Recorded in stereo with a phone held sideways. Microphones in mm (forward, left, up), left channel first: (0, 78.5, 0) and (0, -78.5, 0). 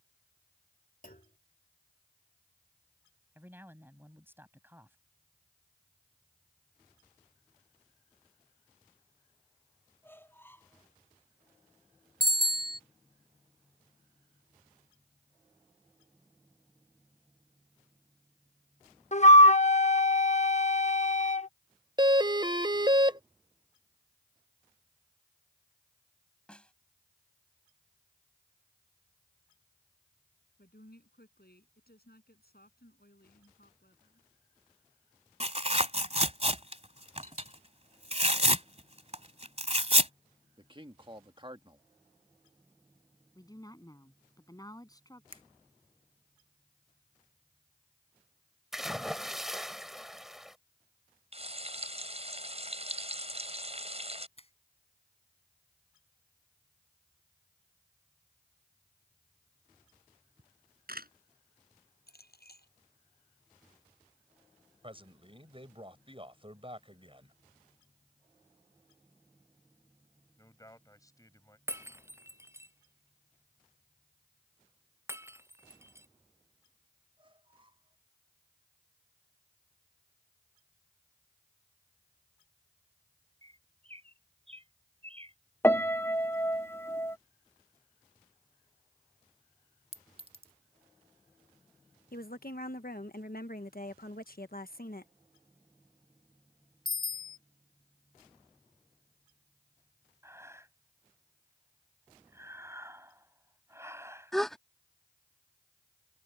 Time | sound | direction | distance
1.0 | a clunk | 65° left (ahead or behind) | ?
3.4 | a man speaking | 15° right (ahead or behind) | ?
10.0 | a squeak | 15° left (ahead or behind) | ?
12.2 | a bicycle bell | 70° right (ahead or behind) | ?
19.1 | a flute | 45° left (ahead or behind) | ?
22.0 | a doorbell | 30° right (ahead or behind) | ?
26.5 | a snare drum | 5° left (ahead or behind) | ?
30.6 | a woman speaking | 80° left | ?
35.4 | tearing paper | 45° right (ahead or behind) | ?
40.6 | a man speaking | 30° right (ahead or behind) | ?
43.4 | a woman speaking | 25° left (ahead or behind) | ?
45.3 | a finger snap | 35° right (ahead or behind) | ?
48.7 | a splash | centre (ahead or behind) | ?
51.3 | frying | 40° right (ahead or behind) | ?
54.4 | a finger snap | 40° left (ahead or behind) | ?
60.4 | a camera shutter | 75° right (ahead or behind) | ?
62.1 | a clink | 90° left | ?
64.8 | a man speaking | 35° right (ahead or behind) | ?
70.4 | a man speaking | 20° left (ahead or behind) | ?
71.7 | breaking glass | 15° right (ahead or behind) | ?
77.2 | a squeak | 30° right (ahead or behind) | ?
83.4 | a bird | 35° right (ahead or behind) | ?
85.6 | a piano | 15° left (ahead or behind) | ?
89.9 | a clink | 35° right (ahead or behind) | ?
92.1 | a woman speaking | 70° left (ahead or behind) | ?
96.8 | a bicycle bell | 30° left (ahead or behind) | ?
100.2 | breathing | 15° right (ahead or behind) | ?
104.3 | a gasp | centre (ahead or behind) | ?